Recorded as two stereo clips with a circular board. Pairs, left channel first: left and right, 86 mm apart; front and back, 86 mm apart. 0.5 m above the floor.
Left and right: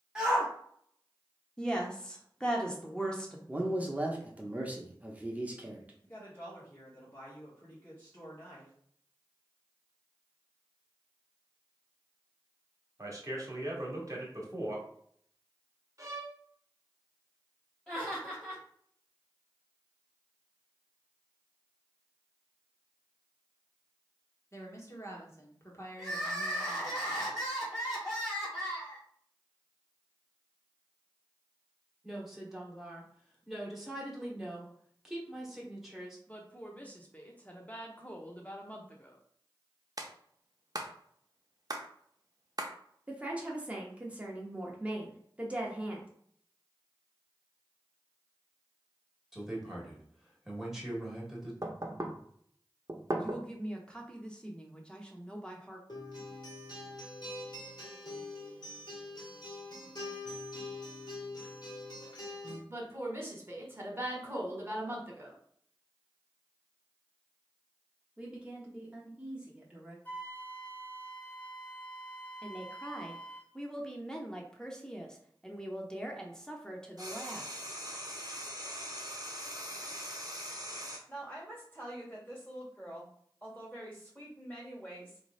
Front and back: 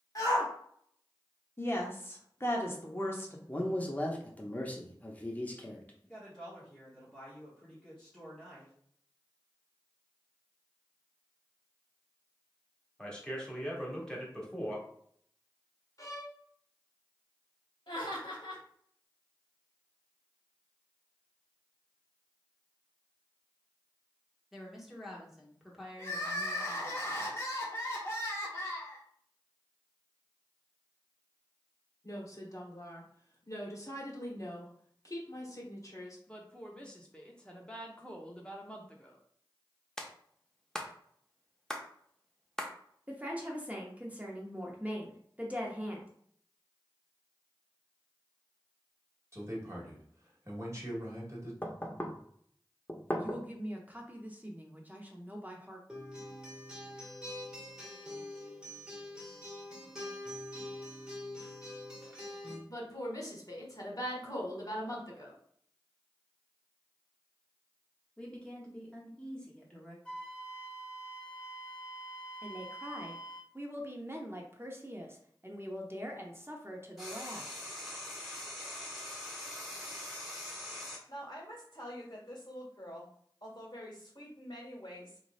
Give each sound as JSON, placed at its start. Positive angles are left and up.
{"t": 0.1, "sound": "a shout", "azimuth_deg": -10, "distance_m": 1.6}
{"t": 1.6, "sound": "a woman speaking", "azimuth_deg": 20, "distance_m": 0.8}
{"t": 3.5, "sound": "a man speaking", "azimuth_deg": -45, "distance_m": 0.8}
{"t": 6.0, "sound": "a man speaking", "azimuth_deg": 70, "distance_m": 1.4}
{"t": 13.0, "sound": "a man speaking", "azimuth_deg": -75, "distance_m": 1.2}
{"t": 16.0, "sound": "a violin", "azimuth_deg": -45, "distance_m": 0.8}
{"t": 17.9, "sound": "laughter", "azimuth_deg": 10, "distance_m": 1.7}
{"t": 24.5, "sound": "a woman speaking", "azimuth_deg": 95, "distance_m": 1.1}
{"t": 26.0, "sound": "crying", "azimuth_deg": 0, "distance_m": 1.4}
{"t": 32.0, "sound": "a woman speaking", "azimuth_deg": -5, "distance_m": 1.3}
{"t": 36.3, "sound": "a woman speaking", "azimuth_deg": 55, "distance_m": 0.7}
{"t": 40.0, "sound": "a clap", "azimuth_deg": -80, "distance_m": 0.6}
{"t": 43.1, "sound": "a woman speaking", "azimuth_deg": -135, "distance_m": 0.8}
{"t": 49.3, "sound": "a man speaking", "azimuth_deg": -175, "distance_m": 1.4}
{"t": 51.6, "sound": "knocking", "azimuth_deg": -60, "distance_m": 0.6}
{"t": 53.2, "sound": "a woman speaking", "azimuth_deg": 150, "distance_m": 0.7}
{"t": 55.9, "sound": "a guitar", "azimuth_deg": 100, "distance_m": 1.3}
{"t": 62.7, "sound": "a woman speaking", "azimuth_deg": -30, "distance_m": 1.2}
{"t": 68.2, "sound": "a woman speaking", "azimuth_deg": -45, "distance_m": 1.1}
{"t": 70.0, "sound": "a flute", "azimuth_deg": 55, "distance_m": 1.1}
{"t": 72.4, "sound": "a woman speaking", "azimuth_deg": 165, "distance_m": 0.7}
{"t": 77.0, "sound": "frying", "azimuth_deg": -90, "distance_m": 1.3}
{"t": 81.1, "sound": "a woman speaking", "azimuth_deg": 20, "distance_m": 2.0}